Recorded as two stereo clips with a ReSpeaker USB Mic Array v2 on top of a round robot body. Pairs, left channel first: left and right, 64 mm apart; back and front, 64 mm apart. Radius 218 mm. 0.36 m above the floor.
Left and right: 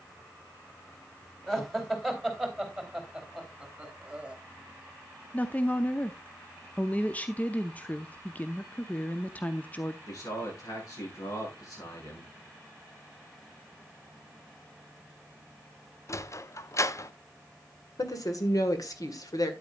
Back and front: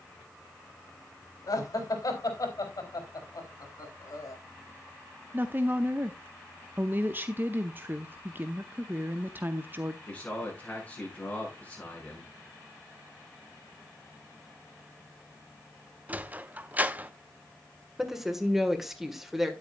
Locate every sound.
1.5 s laughter: 175° left, 4 m; by 4.4 s 165° right, 3.5 m
5.3 s a woman speaking: 35° left, 0.9 m
10.1 s a man speaking: 115° left, 6.5 m
16.1 s a sliding door: 60° left, 0.8 m
18.0 s a woman speaking: 85° left, 2 m